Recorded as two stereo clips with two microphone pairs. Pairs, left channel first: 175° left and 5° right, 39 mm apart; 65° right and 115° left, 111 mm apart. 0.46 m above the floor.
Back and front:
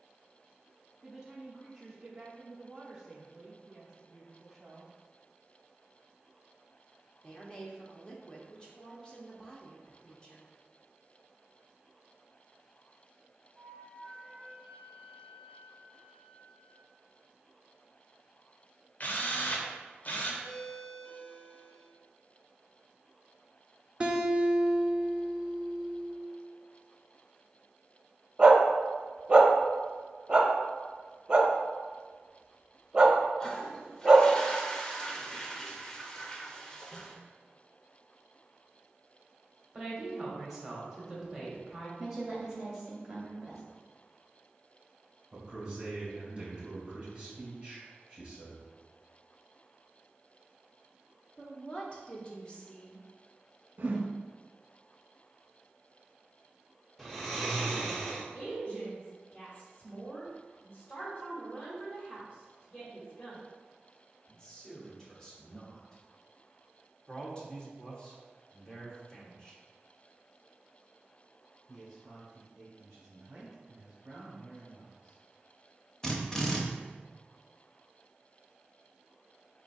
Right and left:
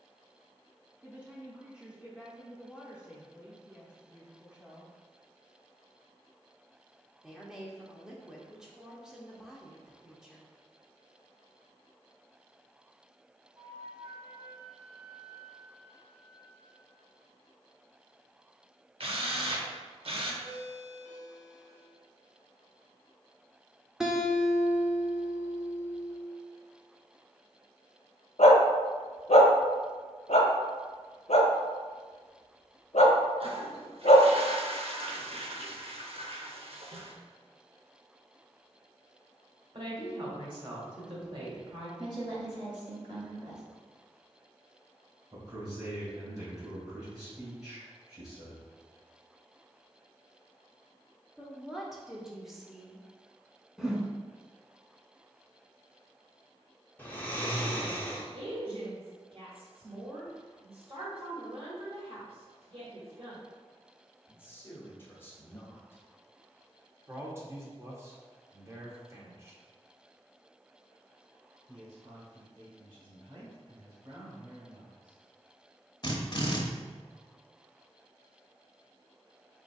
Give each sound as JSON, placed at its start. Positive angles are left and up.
{"t": 1.0, "sound": "a woman speaking", "azimuth_deg": 65, "distance_m": 0.7}
{"t": 7.2, "sound": "a woman speaking", "azimuth_deg": -170, "distance_m": 0.8}
{"t": 13.6, "sound": "a flute", "azimuth_deg": 65, "distance_m": 1.1}
{"t": 19.0, "sound": "a drill", "azimuth_deg": 140, "distance_m": 0.7}
{"t": 20.4, "sound": "a ringtone", "azimuth_deg": -130, "distance_m": 1.3}
{"t": 24.0, "sound": "a guitar", "azimuth_deg": 35, "distance_m": 0.6}
{"t": 28.4, "sound": "a dog barking", "azimuth_deg": -70, "distance_m": 0.6}
{"t": 33.4, "sound": "a toilet flushing", "azimuth_deg": 110, "distance_m": 0.6}
{"t": 39.7, "sound": "a woman speaking", "azimuth_deg": 80, "distance_m": 1.8}
{"t": 42.0, "sound": "a woman speaking", "azimuth_deg": 75, "distance_m": 1.9}
{"t": 45.3, "sound": "a man speaking", "azimuth_deg": 70, "distance_m": 1.9}
{"t": 51.4, "sound": "a woman speaking", "azimuth_deg": -160, "distance_m": 0.8}
{"t": 53.8, "sound": "a whoosh", "azimuth_deg": 35, "distance_m": 0.6}
{"t": 57.0, "sound": "snoring", "azimuth_deg": -110, "distance_m": 0.8}
{"t": 58.3, "sound": "a woman speaking", "azimuth_deg": 120, "distance_m": 1.7}
{"t": 64.3, "sound": "a man speaking", "azimuth_deg": -120, "distance_m": 1.2}
{"t": 67.1, "sound": "a man speaking", "azimuth_deg": 140, "distance_m": 1.0}
{"t": 71.7, "sound": "a man speaking", "azimuth_deg": 75, "distance_m": 1.7}
{"t": 76.0, "sound": "a drill", "azimuth_deg": -115, "distance_m": 0.7}